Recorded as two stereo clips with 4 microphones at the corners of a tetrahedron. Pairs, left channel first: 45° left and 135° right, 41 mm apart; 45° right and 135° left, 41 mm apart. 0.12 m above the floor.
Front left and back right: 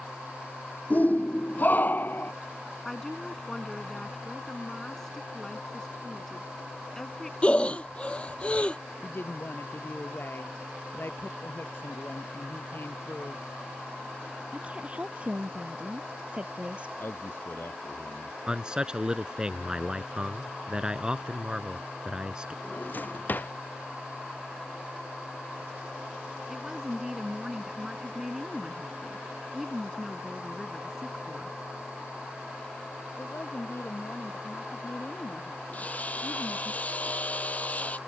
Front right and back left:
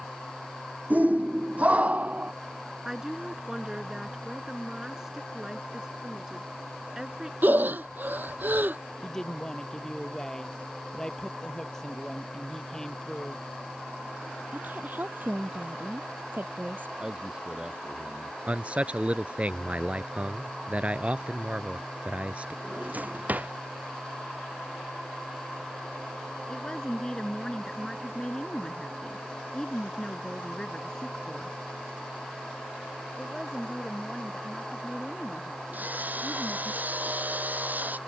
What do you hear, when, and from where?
0.9 s a shout: 90° left; by 2.3 s 80° left
2.9 s a woman speaking: 95° left
7.4 s breathing: 105° left
9.0 s a woman speaking: 30° left
14.5 s a woman speaking: 165° left
17.0 s a man speaking: 65° left
18.5 s a man speaking: 165° left
22.6 s a drawer: 90° left
26.5 s a woman speaking: 75° right
33.2 s a woman speaking: 50° left
35.7 s hammering: 95° left